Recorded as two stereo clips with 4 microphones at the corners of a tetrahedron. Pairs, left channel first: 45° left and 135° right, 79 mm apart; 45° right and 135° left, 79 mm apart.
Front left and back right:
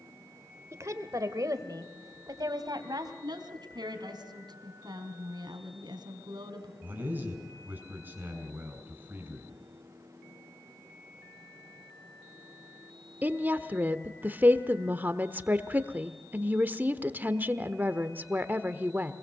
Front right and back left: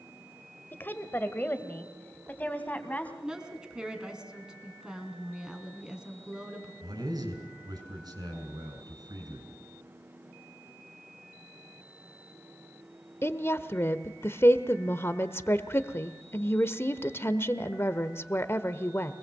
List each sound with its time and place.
0.7 s a woman speaking: 100° right, 1.6 m; by 3.1 s 115° right, 3 m
3.2 s a woman speaking: 145° right, 3.5 m
6.8 s a man speaking: 160° left, 6 m
13.2 s a woman speaking: 80° right, 0.9 m